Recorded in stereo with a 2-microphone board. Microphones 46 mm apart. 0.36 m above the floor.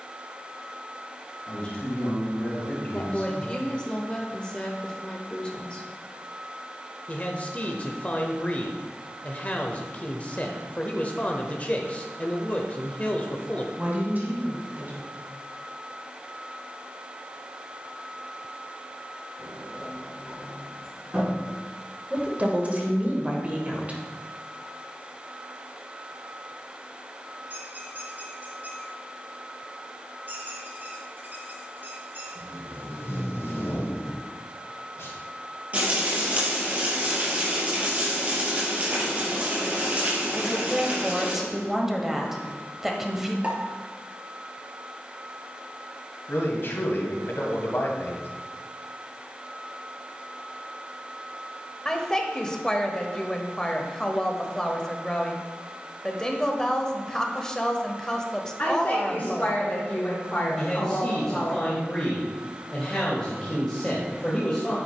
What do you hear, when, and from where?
1.5 s a man speaking: 25° left (ahead or behind), 3 m
2.9 s a woman speaking: 20° left (ahead or behind), 1.0 m
7.1 s a man speaking: 30° left (ahead or behind), 0.9 m
13.8 s a woman speaking: 40° right (ahead or behind), 2.5 m
19.4 s a sliding door: 25° right (ahead or behind), 4 m
22.1 s a woman speaking: 30° right (ahead or behind), 1.5 m
27.5 s a squeak: 45° right (ahead or behind), 4 m
32.4 s tape being pulled: 65° left (ahead or behind), 4 m
35.7 s frying: 30° right (ahead or behind), 4 m
40.4 s a woman speaking: 10° right (ahead or behind), 1.4 m
43.4 s a pop: 25° right (ahead or behind), 1.6 m
46.3 s a man speaking: 50° left (ahead or behind), 1.9 m
51.9 s a woman speaking: 15° left (ahead or behind), 1.1 m
58.6 s a woman speaking: 35° left (ahead or behind), 3 m
60.5 s a man speaking: 15° left (ahead or behind), 2 m